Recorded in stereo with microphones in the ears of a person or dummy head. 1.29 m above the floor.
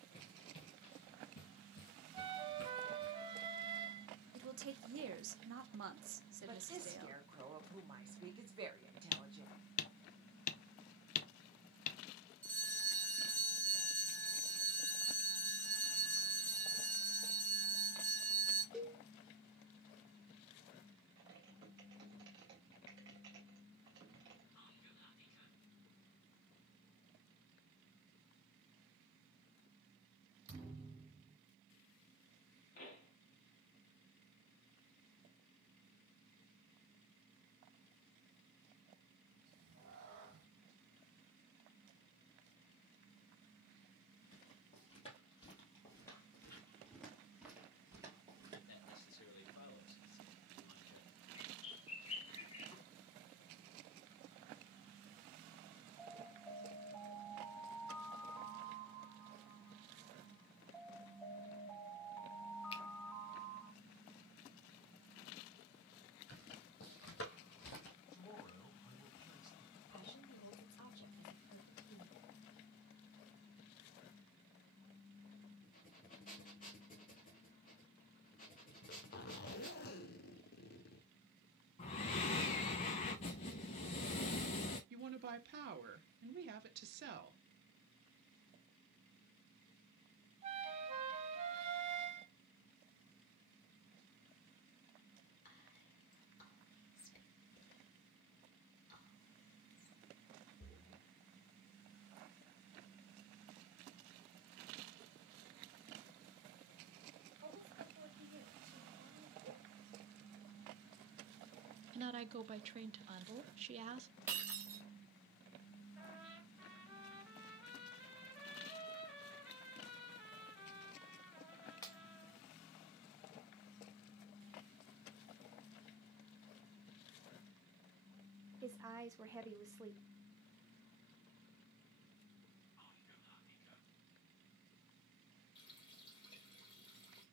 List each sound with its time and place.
0.1 s running footsteps: 35° left (ahead or behind), 3 m; by 3.1 s 60° left (ahead or behind), 2.5 m
2.1 s a flute: 30° right (ahead or behind), 0.5 m
4.3 s a woman speaking: 65° right (ahead or behind), 0.9 m
6.5 s a woman speaking: 25° right (ahead or behind), 1.1 m
9.1 s hammering: 45° left (ahead or behind), 0.5 m
12.4 s a bell: 5° left (ahead or behind), 3.5 m
18.7 s a cowbell: centre (ahead or behind), 0.6 m
21.2 s typing on a keyboard: 20° right (ahead or behind), 0.7 m
24.6 s whispering: 70° left (ahead or behind), 1.8 m
30.5 s a thud: 10° right (ahead or behind), 2.5 m
32.8 s a pop: 50° left (ahead or behind), 3 m
39.5 s a cat meowing: 60° right (ahead or behind), 1.7 m
44.3 s footsteps: 35° left (ahead or behind), 2.5 m; by 48.6 s 20° right (ahead or behind), 1.9 m
48.7 s a man speaking: 75° left (ahead or behind), 2 m
51.3 s a bird: 35° left (ahead or behind), 1.1 m
56.0 s an alarm: 15° left (ahead or behind), 3.5 m
62.7 s a finger snap: 35° left (ahead or behind), 0.9 m
66.3 s footsteps: 60° left (ahead or behind), 3 m; by 68.0 s 50° left (ahead or behind), 2.5 m
68.1 s a man speaking: 25° left (ahead or behind), 3.5 m
69.9 s a woman speaking: 80° left, 2 m
75.6 s breathing: 35° left (ahead or behind), 1.5 m
78.7 s a zipper: 50° left (ahead or behind), 0.8 m
81.8 s breathing: 30° left (ahead or behind), 0.6 m
84.9 s a woman speaking: 60° right (ahead or behind), 1.0 m
90.4 s a flute: 40° right (ahead or behind), 1.1 m
95.5 s whispering: 50° left (ahead or behind), 3.5 m
100.6 s a splash: 50° left (ahead or behind), 3.5 m
107.4 s a woman speaking: 55° right (ahead or behind), 2 m
109.5 s a cowbell: 70° right (ahead or behind), 1.0 m
111.9 s a woman speaking: 40° right (ahead or behind), 0.6 m
114.3 s breaking glass: 15° right (ahead or behind), 1.7 m
116.0 s a trumpet: 5° right (ahead or behind), 2.5 m
121.8 s breaking glass: 20° left (ahead or behind), 0.8 m
128.6 s a woman speaking: 15° right (ahead or behind), 0.7 m
132.8 s whispering: 15° left (ahead or behind), 1.3 m
135.6 s a running tap: 30° left (ahead or behind), 3.5 m